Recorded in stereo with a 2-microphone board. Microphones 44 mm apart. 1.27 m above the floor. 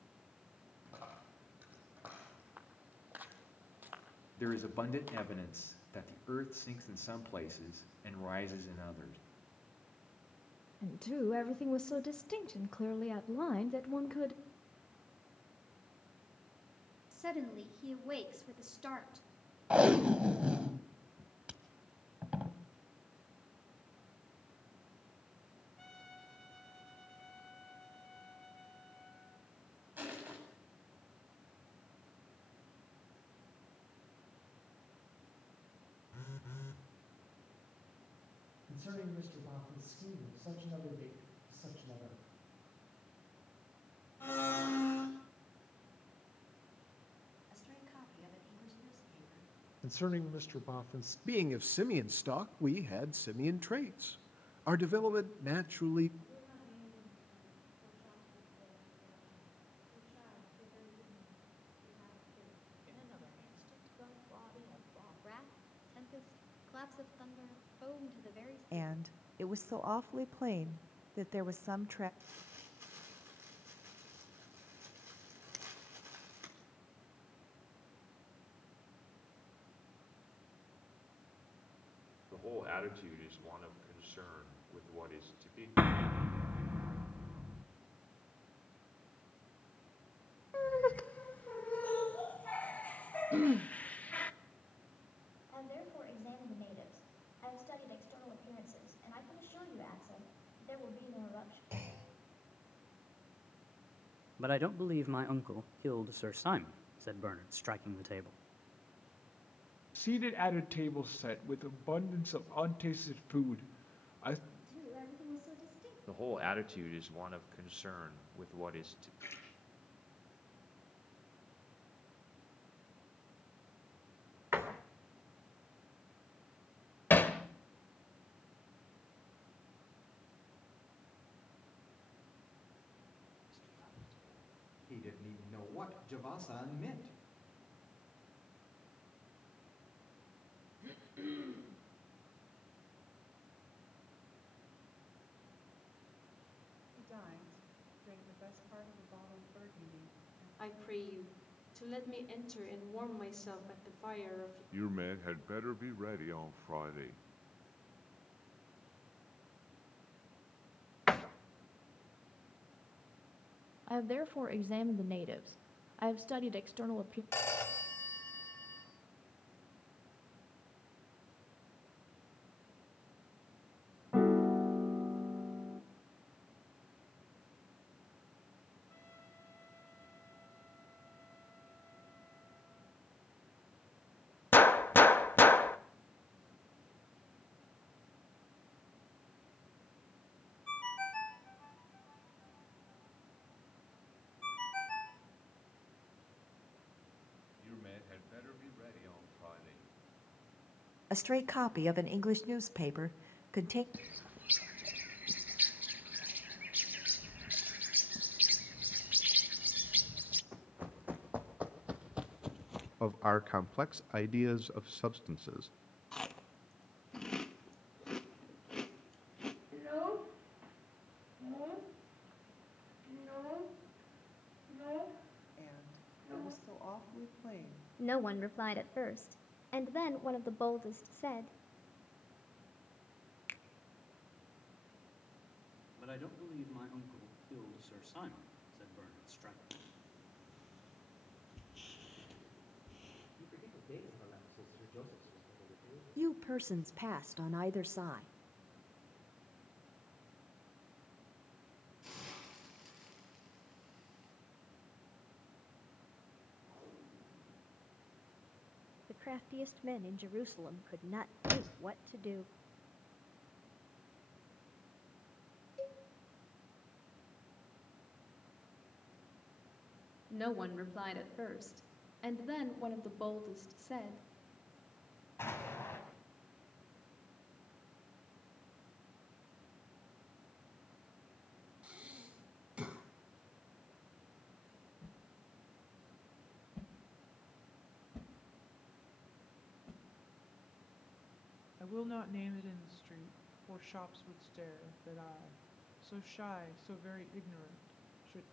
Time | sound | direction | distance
0.8 | a dropped coin | 45° right (ahead or behind) | 8.5 m
2.6 | footsteps | 40° right (ahead or behind) | 2 m
4.4 | a man speaking | 65° left (ahead or behind) | 2 m
10.8 | a woman speaking | 20° left (ahead or behind) | 0.7 m
17.1 | a woman speaking | 20° right (ahead or behind) | 3.5 m
19.7 | tape being pulled | 30° right (ahead or behind) | 1.3 m
25.8 | a trumpet | 10° left (ahead or behind) | 5.5 m
30.0 | crushing | 45° right (ahead or behind) | 8.5 m
36.1 | a phone buzzing | 70° left (ahead or behind) | 2 m
38.7 | a man speaking | 45° right (ahead or behind) | 7 m
44.2 | a blender | 60° left (ahead or behind) | 6.5 m
47.5 | a woman speaking | 10° right (ahead or behind) | 7.5 m
49.8 | a man speaking | 75° left (ahead or behind) | 1.3 m
51.2 | a man speaking | 50° right (ahead or behind) | 0.7 m
56.2 | a woman speaking | 5° left (ahead or behind) | 7 m
62.9 | a woman speaking | 45° right (ahead or behind) | 4.5 m
65.2 | a woman speaking | 10° left (ahead or behind) | 2.5 m
68.7 | a woman speaking | 65° right (ahead or behind) | 0.6 m
72.2 | crumpling | 85° right | 4 m
75.5 | a finger snap | 10° left (ahead or behind) | 1.0 m
82.3 | a man speaking | 45° right (ahead or behind) | 4 m
85.8 | an explosion | 45° right (ahead or behind) | 1.1 m
90.5 | laughter | 35° left (ahead or behind) | 1.3 m
93.3 | throat clearing | 50° right (ahead or behind) | 0.8 m
95.5 | a woman speaking | 65° left (ahead or behind) | 7 m
101.7 | a clunk | 70° right (ahead or behind) | 4.5 m
104.4 | a man speaking | 75° right (ahead or behind) | 0.6 m
110.0 | a man speaking | 50° left (ahead or behind) | 1.2 m
114.5 | a woman speaking | 20° right (ahead or behind) | 3 m
116.1 | a man speaking | 20° right (ahead or behind) | 1.3 m
119.2 | a splash | 80° left | 7.5 m
124.5 | a door slam | 75° right (ahead or behind) | 3 m
127.1 | hammering | 50° left (ahead or behind) | 1.9 m
133.5 | whispering | 5° right (ahead or behind) | 1.1 m
134.9 | a man speaking | 25° left (ahead or behind) | 3.5 m
140.8 | throat clearing | 65° right (ahead or behind) | 5.5 m
146.9 | a woman speaking | 65° right (ahead or behind) | 5.5 m
150.6 | a woman speaking | 10° left (ahead or behind) | 3.5 m
154.7 | a man speaking | 80° right | 0.8 m
161.1 | a door slam | 10° left (ahead or behind) | 0.8 m
163.9 | a woman speaking | 40° right (ahead or behind) | 1.0 m
167.3 | a phone ringing | 80° left | 2.5 m
174.1 | a piano | 45° right (ahead or behind) | 1.4 m
178.9 | a trumpet | 70° left (ahead or behind) | 9 m
184.5 | a gunshot | 50° left (ahead or behind) | 0.8 m
190.7 | a ringtone | 25° left (ahead or behind) | 1.0 m
197.6 | a man speaking | 10° right (ahead or behind) | 3.5 m
201.1 | a woman speaking | 75° right (ahead or behind) | 0.9 m
203.9 | a bird | 45° right (ahead or behind) | 0.5 m
210.5 | running footsteps | 45° right (ahead or behind) | 3 m
213.0 | a man speaking | 25° right (ahead or behind) | 0.5 m
216.1 | chewing | 15° left (ahead or behind) | 1.1 m
219.7 | a child speaking | 45° right (ahead or behind) | 0.9 m
225.6 | a woman speaking | 80° left | 2.5 m
228.0 | a woman speaking | 55° left (ahead or behind) | 1.0 m
233.5 | a finger snap | 55° left (ahead or behind) | 0.7 m
236.0 | a man speaking | 5° left (ahead or behind) | 2.5 m
239.7 | writing | 5° right (ahead or behind) | 5.5 m
243.4 | a man speaking | 50° left (ahead or behind) | 4 m
246.2 | a woman speaking | 75° right (ahead or behind) | 0.9 m
252.0 | a hiss | 10° right (ahead or behind) | 8.5 m
256.7 | tape being pulled | 55° right (ahead or behind) | 9 m
259.1 | a woman speaking | 50° right (ahead or behind) | 0.6 m
261.4 | a door slam | 60° right (ahead or behind) | 0.8 m
265.8 | a cowbell | 5° left (ahead or behind) | 3 m
270.3 | a woman speaking | centre (ahead or behind) | 2.5 m
275.4 | an explosion | 70° left (ahead or behind) | 6.5 m
281.8 | breathing | 30° right (ahead or behind) | 4.5 m
285.0 | a whoosh | 5° left (ahead or behind) | 1.6 m
291.8 | a woman speaking | centre (ahead or behind) | 1.4 m